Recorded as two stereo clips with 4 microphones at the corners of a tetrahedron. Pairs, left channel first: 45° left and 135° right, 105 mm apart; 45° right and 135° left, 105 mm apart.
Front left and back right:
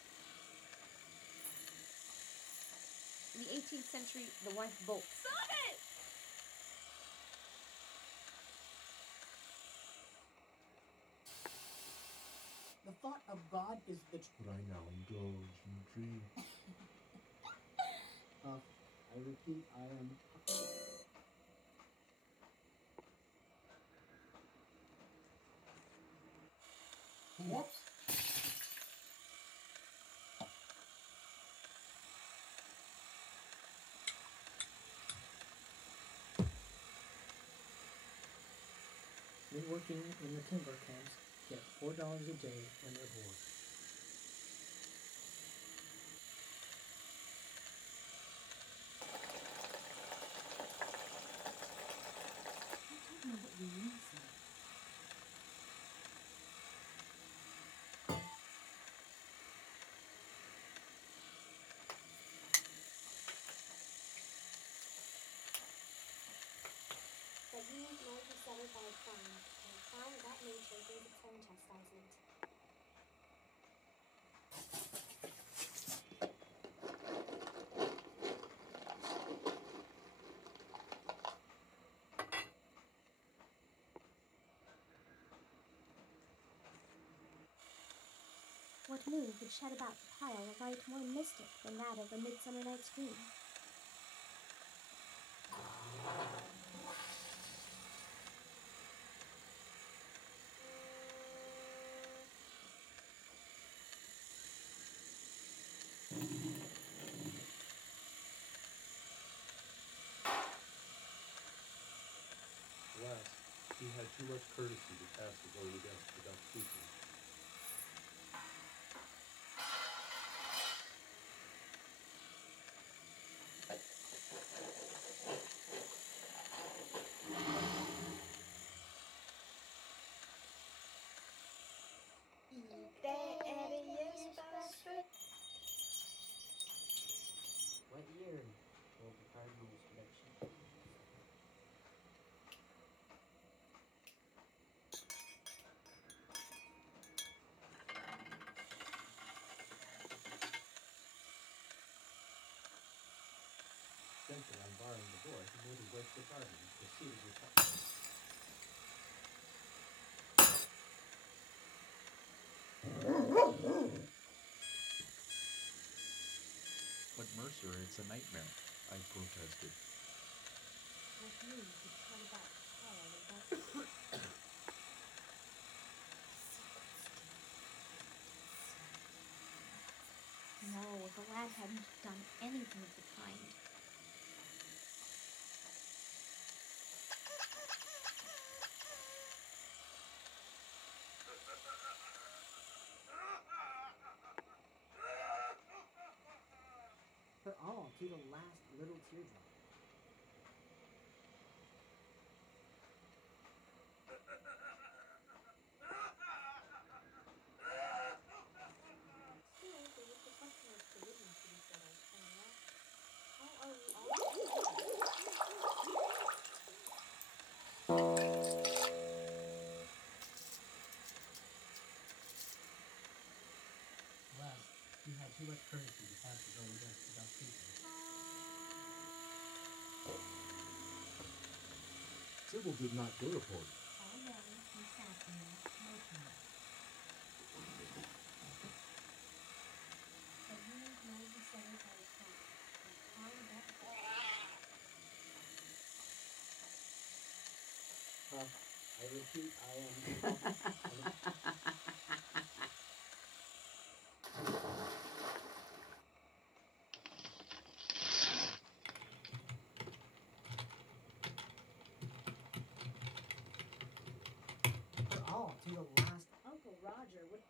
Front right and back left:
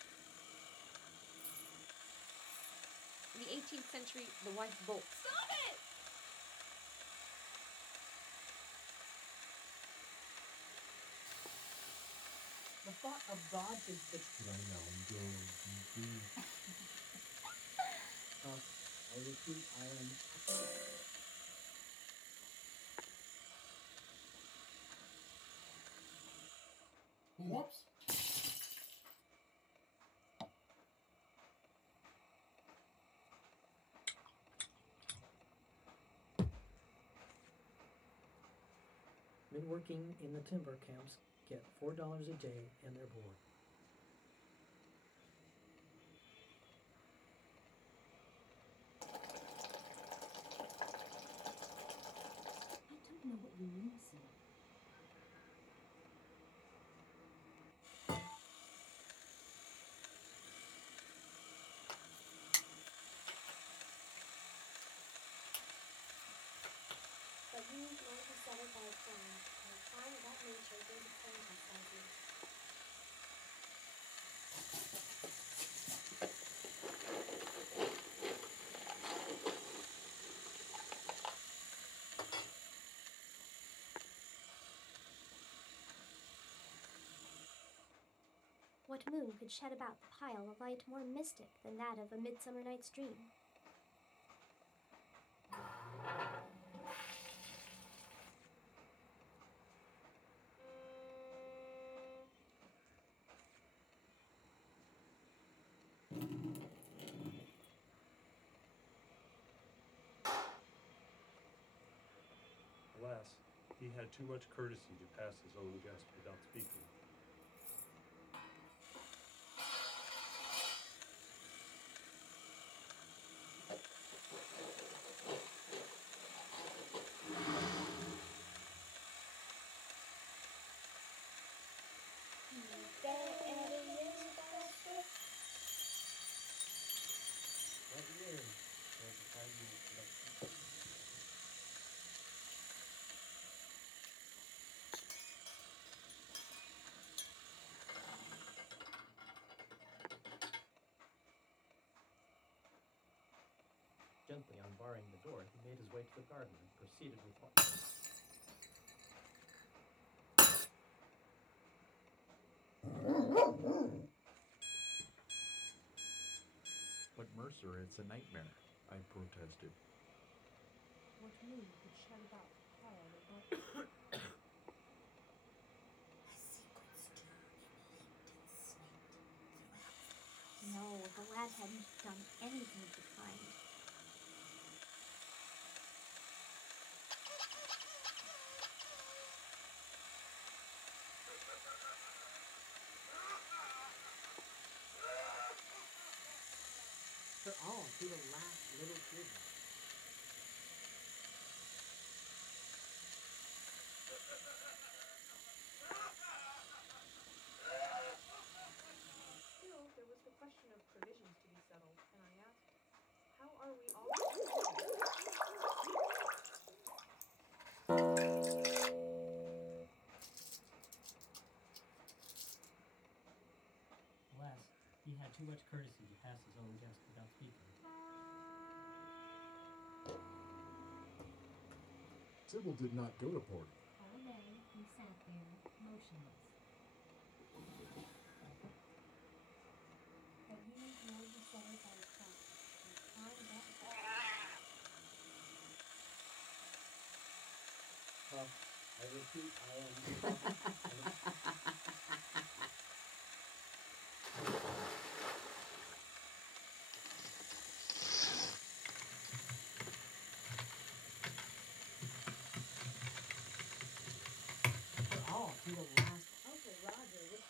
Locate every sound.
1.4 s keys jangling: 165° left, 0.6 m; by 2.8 s 95° left, 1.5 m
3.3 s a woman speaking: 65° left, 0.7 m
5.1 s a shout: 25° right, 2 m
11.2 s a hiss: 40° right, 2.5 m
12.8 s a man speaking: 45° left, 1.6 m
14.4 s a man speaking: 40° right, 2.5 m
16.4 s a giggle: 120° right, 1.2 m
18.4 s a man speaking: 125° right, 1.7 m
20.5 s a chime: 65° left, 0.5 m
27.4 s breaking glass: 30° right, 1.5 m
30.4 s tapping: 50° left, 0.8 m
34.1 s chewing: 5° right, 1.2 m
36.4 s a thud: 85° right, 2.0 m
39.5 s a man speaking: straight behind, 0.8 m
49.0 s boiling: 30° right, 1.5 m
52.9 s a woman speaking: 45° right, 3 m
58.1 s a thud: 5° right, 2.5 m
61.9 s a crack: 20° right, 2.5 m
67.5 s a woman speaking: 95° left, 1.8 m
74.5 s running footsteps: 70° right, 2.5 m; by 76.0 s 35° right, 1.3 m
76.1 s dishes clattering: 140° right, 0.6 m
82.2 s a clink: 65° right, 0.5 m
88.9 s a woman speaking: 130° right, 0.9 m
95.5 s a running tap: 25° left, 0.7 m
100.6 s a violin: 35° left, 1.9 m
106.1 s dripping: 30° right, 1.9 m
110.2 s a clap: 115° left, 0.8 m
112.9 s a man speaking: 40° left, 1.5 m
116.5 s keys jangling: 85° left, 0.6 m
118.3 s dishes clattering: 55° right, 2.5 m
123.6 s dishes clattering: 20° right, 2 m
127.2 s a whoosh: 90° right, 1.7 m
132.5 s singing: 135° left, 0.6 m
135.1 s a bell: 135° right, 1.4 m
137.9 s a man speaking: 100° right, 2 m
140.4 s a finger snap: 55° right, 1.7 m
144.9 s a clink: 45° right, 1.3 m
147.7 s a rattle: 40° right, 0.5 m
154.3 s a man speaking: 60° left, 1.7 m
157.6 s breaking glass: 90° left, 1.0 m
162.8 s a dog barking: 15° right, 0.8 m
164.6 s an alarm clock: 10° right, 3 m
167.2 s a man speaking: 40° right, 0.7 m
171.2 s a woman speaking: 70° right, 1.7 m
173.5 s a cough: 110° right, 1.4 m
176.2 s whispering: straight ahead, 2.5 m
180.6 s a woman speaking: 30° right, 1.2 m
187.1 s a squeak: 20° right, 0.6 m
191.3 s laughter: 70° right, 1.8 m
197.4 s a man speaking: 125° right, 0.8 m
204.1 s laughter: 15° right, 1.6 m
209.4 s a woman speaking: 120° right, 1.9 m
213.9 s dripping: 170° right, 0.8 m
217.9 s a guitar: 65° left, 1.0 m
220.2 s crumpling: 80° right, 1.8 m
224.3 s a man speaking: 80° right, 2.5 m
227.8 s a trumpet: 20° right, 2 m
230.1 s footsteps: 60° right, 0.8 m; by 232.2 s 35° right, 2.0 m
232.5 s a man speaking: 40° right, 1.2 m
234.0 s a woman speaking: 60° right, 3.5 m
237.4 s a drawer: 50° right, 2.5 m
240.5 s a woman speaking: 80° right, 2.5 m
243.8 s a cat meowing: 155° right, 1.1 m
248.3 s a man speaking: 100° left, 1.3 m
250.0 s laughter: 100° left, 1.0 m
254.2 s a splash: 120° right, 0.9 m
256.9 s tearing paper: 60° right, 0.5 m
258.9 s typing on a keyboard: 125° right, 0.9 m
265.1 s a man speaking: 5° right, 2.5 m
266.4 s a woman speaking: 20° right, 1.5 m